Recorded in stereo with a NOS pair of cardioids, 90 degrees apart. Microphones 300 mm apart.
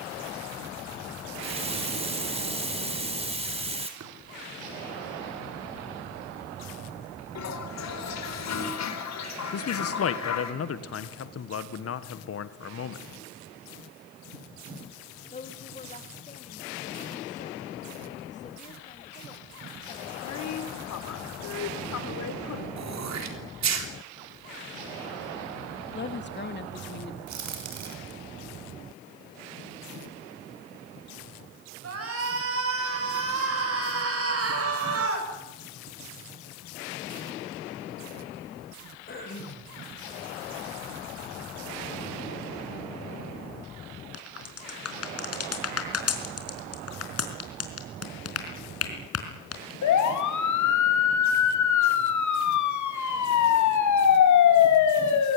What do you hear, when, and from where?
1.4 s a running tap: 20° right, 4 m
4.0 s tapping: 55° right, 3.5 m
7.3 s a toilet flushing: 55° left, 4.5 m
9.5 s a man speaking: 50° left, 1.5 m
15.3 s a woman speaking: 25° left, 1.8 m
20.2 s a woman speaking: 60° left, 4 m
22.8 s throat clearing: 55° right, 4 m
25.9 s a woman speaking: 35° left, 3 m
27.3 s a crack: 65° right, 5.5 m
31.8 s a shout: 45° right, 8.5 m
39.1 s throat clearing: 30° left, 7.5 m
44.1 s a crack: 50° left, 4.5 m
49.8 s a siren: 65° left, 3.5 m